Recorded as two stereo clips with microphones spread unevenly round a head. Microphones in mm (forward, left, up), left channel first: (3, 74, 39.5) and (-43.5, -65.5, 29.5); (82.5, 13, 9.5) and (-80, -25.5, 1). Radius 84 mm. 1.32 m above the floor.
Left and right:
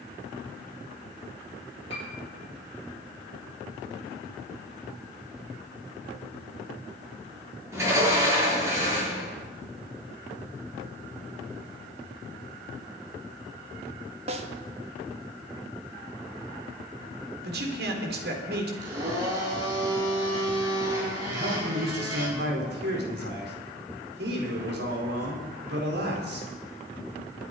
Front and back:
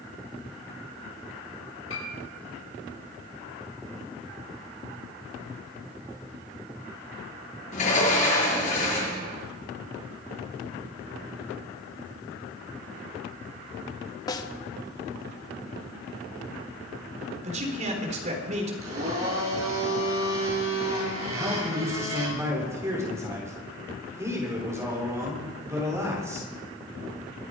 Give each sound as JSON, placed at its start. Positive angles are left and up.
{"t": 1.9, "sound": "a piano", "azimuth_deg": 20, "distance_m": 6.0}
{"t": 7.7, "sound": "a sliding door", "azimuth_deg": -30, "distance_m": 7.5}
{"t": 14.3, "sound": "a snare drum", "azimuth_deg": -55, "distance_m": 0.9}
{"t": 17.4, "sound": "a man speaking", "azimuth_deg": -115, "distance_m": 3.5}
{"t": 18.8, "sound": "a blender", "azimuth_deg": -170, "distance_m": 7.5}
{"t": 21.3, "sound": "a man speaking", "azimuth_deg": -90, "distance_m": 4.5}